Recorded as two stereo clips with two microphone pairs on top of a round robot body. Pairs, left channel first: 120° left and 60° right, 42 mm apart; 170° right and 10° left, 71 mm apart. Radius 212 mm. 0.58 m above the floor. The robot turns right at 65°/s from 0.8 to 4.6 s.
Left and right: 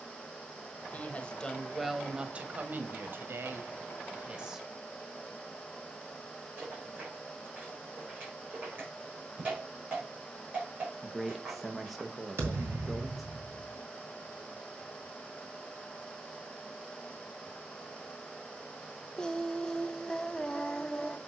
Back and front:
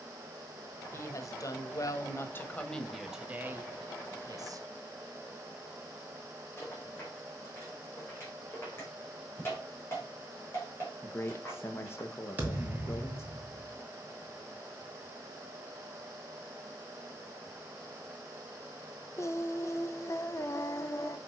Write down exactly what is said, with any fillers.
He has done well not to come in here today. Yes. Great semicircle of government buildings.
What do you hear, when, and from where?
0.9 s a woman speaking: 145° left, 1.7 m; by 4.6 s 25° left, 1.7 m
6.6 s a rattle: 115° right, 4.5 m
11.0 s a man speaking: 160° right, 1.4 m
12.4 s a thud: 60° right, 2 m
19.2 s singing: 175° left, 0.8 m